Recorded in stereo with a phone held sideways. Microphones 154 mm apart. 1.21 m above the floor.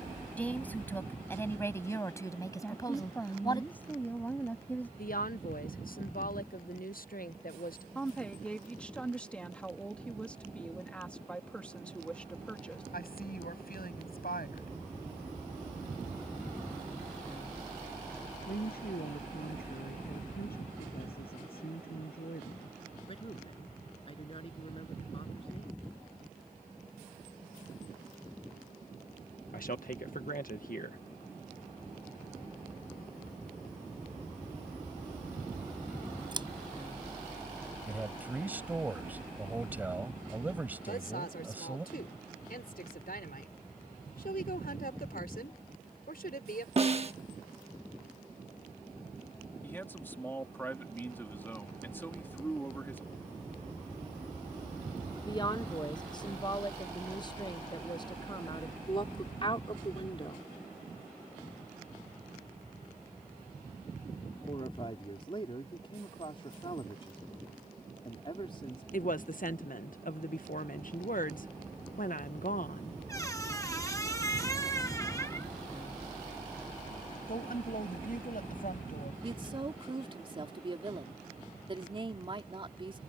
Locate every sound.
0.4 s a woman speaking: 10° left (ahead or behind); by 3.6 s 30° left (ahead or behind)
2.6 s a woman speaking: 10° left (ahead or behind)
5.0 s a woman speaking: 70° left (ahead or behind)
8.0 s a woman speaking: 10° left (ahead or behind)
12.9 s a woman speaking: 75° left (ahead or behind)
18.5 s a woman speaking: 80° left
23.1 s a man speaking: 35° left (ahead or behind)
29.5 s a man speaking: 65° left (ahead or behind)
36.3 s scissors: 30° right (ahead or behind)
37.9 s a man speaking: 10° right (ahead or behind)
40.9 s a woman speaking: 75° left (ahead or behind)
46.8 s a snare drum: 40° right (ahead or behind)
49.6 s a man speaking: 15° left (ahead or behind)
55.3 s a woman speaking: 30° left (ahead or behind)
58.9 s a woman speaking: 35° left (ahead or behind)
64.5 s a man speaking: 35° left (ahead or behind)
68.9 s a woman speaking: 60° left (ahead or behind)
73.1 s a squeak: 20° left (ahead or behind)
77.3 s a woman speaking: 65° left (ahead or behind)
79.2 s a woman speaking: 35° right (ahead or behind)